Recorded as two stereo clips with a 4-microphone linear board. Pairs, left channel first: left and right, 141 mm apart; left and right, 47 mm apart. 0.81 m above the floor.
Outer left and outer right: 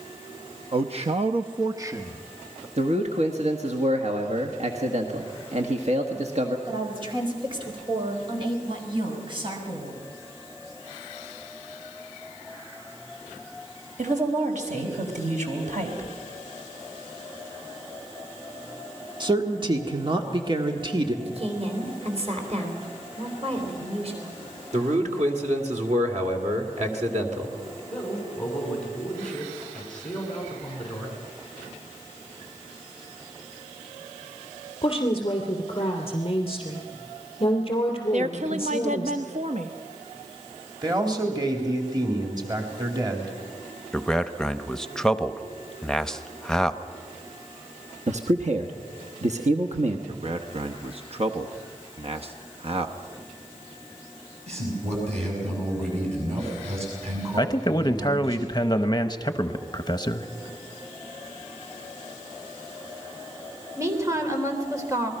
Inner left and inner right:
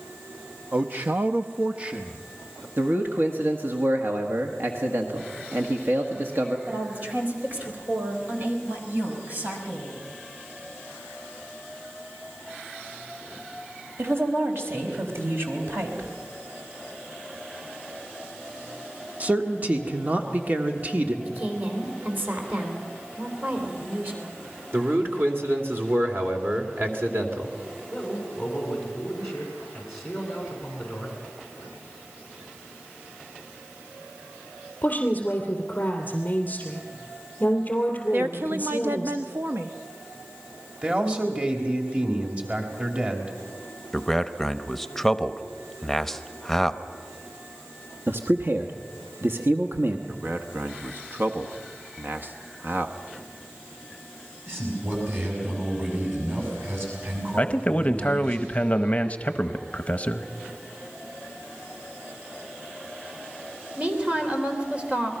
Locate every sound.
0.7 s a man speaking: 40° right (ahead or behind), 1.0 m; by 2.7 s 10° right (ahead or behind), 2 m
2.8 s a man speaking: 55° right (ahead or behind), 1.6 m
6.7 s a woman speaking: 40° right (ahead or behind), 4.5 m
8.7 s a woman speaking: 40° right (ahead or behind), 6 m
14.0 s a woman speaking: 70° right (ahead or behind), 4 m
19.2 s a man speaking: 35° right (ahead or behind), 1.6 m
21.2 s a woman speaking: 50° right (ahead or behind), 4 m
24.7 s a man speaking: 60° right (ahead or behind), 2.5 m
27.9 s a man speaking: 5° left (ahead or behind), 6.5 m
34.8 s a woman speaking: 40° left (ahead or behind), 3 m
38.1 s a woman speaking: 60° right (ahead or behind), 1.3 m
40.8 s a man speaking: 30° right (ahead or behind), 2.5 m
43.9 s a man speaking: 5° left (ahead or behind), 0.9 m
48.1 s a man speaking: 60° right (ahead or behind), 1.2 m
50.1 s a man speaking: 50° right (ahead or behind), 1.1 m
54.5 s a man speaking: 55° right (ahead or behind), 6 m
57.4 s a man speaking: 30° left (ahead or behind), 0.9 m
63.8 s a woman speaking: 25° right (ahead or behind), 3.5 m